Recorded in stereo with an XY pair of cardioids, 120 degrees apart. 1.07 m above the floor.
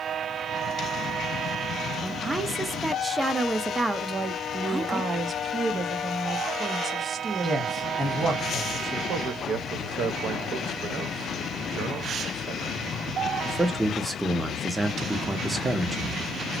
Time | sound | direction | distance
2.0 | a woman speaking | 15° right | 0.5 m
4.0 | a woman speaking | 35° right | 0.6 m
7.4 | a man speaking | 15° right | 1.2 m
9.1 | a man speaking | 65° right | 0.5 m
13.4 | a man speaking | 10° right | 0.6 m